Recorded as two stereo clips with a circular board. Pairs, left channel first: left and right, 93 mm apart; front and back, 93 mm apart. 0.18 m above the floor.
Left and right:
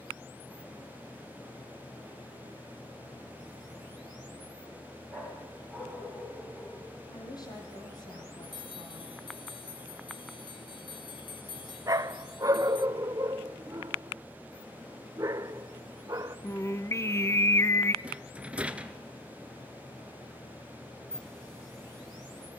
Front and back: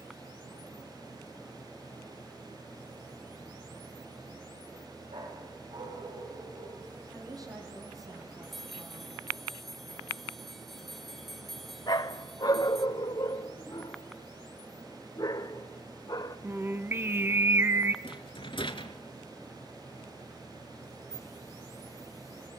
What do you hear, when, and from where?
5.1 s a dog barking: 170° left, 6 m
7.1 s a woman speaking: 135° left, 5.5 m
8.4 s a bell: 90° left, 0.7 m
11.9 s a dog barking: 40° right, 0.5 m
16.4 s singing: 130° left, 0.8 m
18.0 s a rattle: 15° right, 1.0 m
21.1 s a hiss: 10° left, 0.9 m